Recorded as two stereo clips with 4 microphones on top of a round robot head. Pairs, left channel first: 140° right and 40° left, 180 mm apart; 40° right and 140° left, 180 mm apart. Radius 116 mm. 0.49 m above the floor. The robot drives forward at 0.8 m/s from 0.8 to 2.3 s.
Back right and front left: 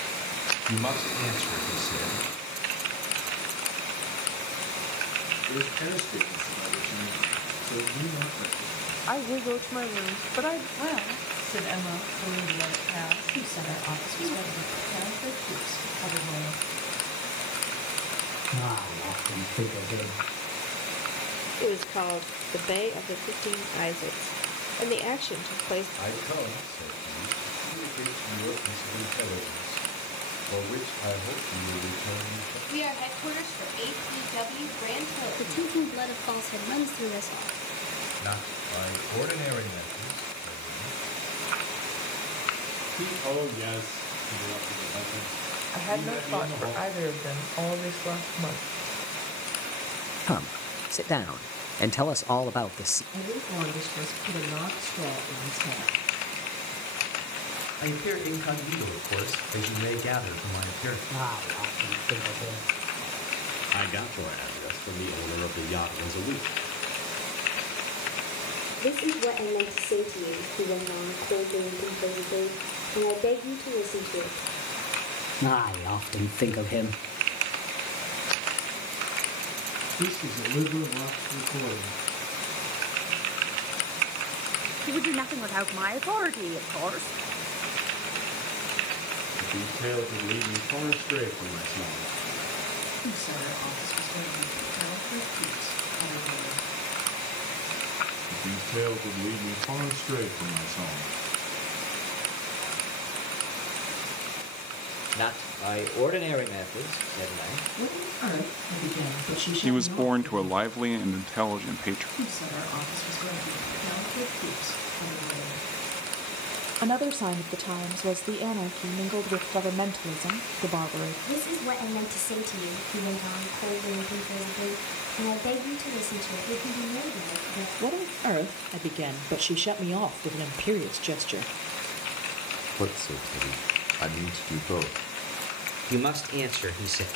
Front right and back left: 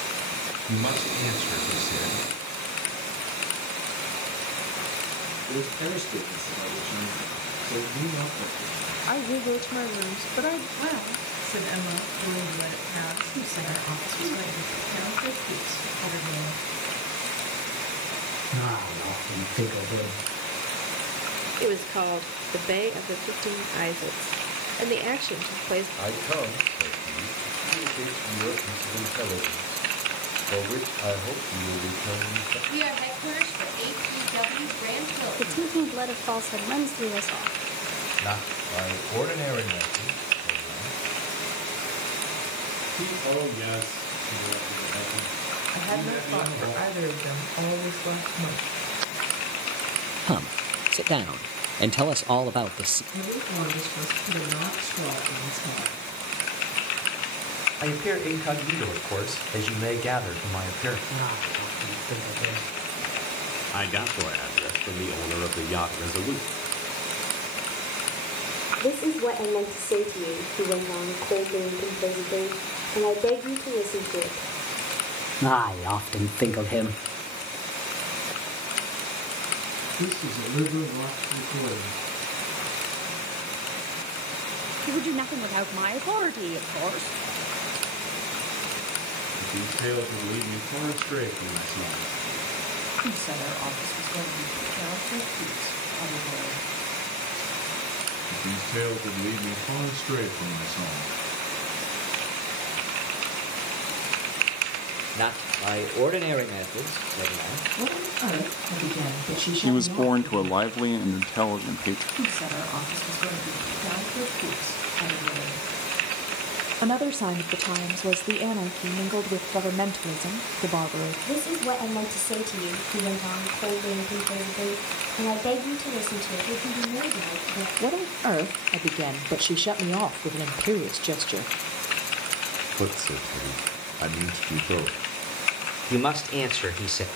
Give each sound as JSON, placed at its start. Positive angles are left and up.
{"t": 0.7, "sound": "a man speaking", "azimuth_deg": 125, "distance_m": 4.5}
{"t": 5.5, "sound": "a man speaking", "azimuth_deg": -165, "distance_m": 8.5}
{"t": 9.1, "sound": "a woman speaking", "azimuth_deg": -60, "distance_m": 1.2}
{"t": 10.8, "sound": "a woman speaking", "azimuth_deg": 135, "distance_m": 3.5}
{"t": 13.3, "sound": "a woman speaking", "azimuth_deg": 155, "distance_m": 5.0}
{"t": 18.5, "sound": "a man speaking", "azimuth_deg": 160, "distance_m": 7.5}
{"t": 21.6, "sound": "a woman speaking", "azimuth_deg": 170, "distance_m": 1.4}
{"t": 26.0, "sound": "a man speaking", "azimuth_deg": -145, "distance_m": 3.0}
{"t": 32.7, "sound": "a woman speaking", "azimuth_deg": 170, "distance_m": 4.5}
{"t": 35.4, "sound": "a woman speaking", "azimuth_deg": -145, "distance_m": 1.3}
{"t": 38.2, "sound": "a man speaking", "azimuth_deg": -115, "distance_m": 3.0}
{"t": 43.0, "sound": "a man speaking", "azimuth_deg": 110, "distance_m": 5.5}
{"t": 45.7, "sound": "a woman speaking", "azimuth_deg": 135, "distance_m": 3.0}
{"t": 50.3, "sound": "a man speaking", "azimuth_deg": 160, "distance_m": 0.7}
{"t": 53.1, "sound": "a woman speaking", "azimuth_deg": 130, "distance_m": 7.5}
{"t": 57.8, "sound": "a man speaking", "azimuth_deg": -130, "distance_m": 2.5}
{"t": 61.1, "sound": "a man speaking", "azimuth_deg": 125, "distance_m": 2.0}
{"t": 63.7, "sound": "a man speaking", "azimuth_deg": -125, "distance_m": 1.5}
{"t": 68.8, "sound": "a woman speaking", "azimuth_deg": -120, "distance_m": 2.5}
{"t": 75.4, "sound": "a man speaking", "azimuth_deg": -120, "distance_m": 1.4}
{"t": 80.0, "sound": "a man speaking", "azimuth_deg": 150, "distance_m": 6.0}
{"t": 84.9, "sound": "a woman speaking", "azimuth_deg": 115, "distance_m": 1.0}
{"t": 89.4, "sound": "a man speaking", "azimuth_deg": 140, "distance_m": 6.5}
{"t": 93.0, "sound": "a woman speaking", "azimuth_deg": -145, "distance_m": 4.0}
{"t": 98.3, "sound": "a man speaking", "azimuth_deg": 115, "distance_m": 4.5}
{"t": 105.2, "sound": "a man speaking", "azimuth_deg": 180, "distance_m": 2.0}
{"t": 107.8, "sound": "a woman speaking", "azimuth_deg": -160, "distance_m": 7.0}
{"t": 109.6, "sound": "a man speaking", "azimuth_deg": -35, "distance_m": 0.7}
{"t": 112.2, "sound": "a woman speaking", "azimuth_deg": -145, "distance_m": 5.0}
{"t": 116.8, "sound": "a woman speaking", "azimuth_deg": 90, "distance_m": 1.3}
{"t": 121.3, "sound": "a woman speaking", "azimuth_deg": -110, "distance_m": 2.5}
{"t": 126.5, "sound": "a woman speaking", "azimuth_deg": -165, "distance_m": 5.0}
{"t": 127.8, "sound": "a woman speaking", "azimuth_deg": 80, "distance_m": 1.4}
{"t": 132.8, "sound": "a man speaking", "azimuth_deg": 165, "distance_m": 1.6}
{"t": 135.9, "sound": "a man speaking", "azimuth_deg": 40, "distance_m": 1.9}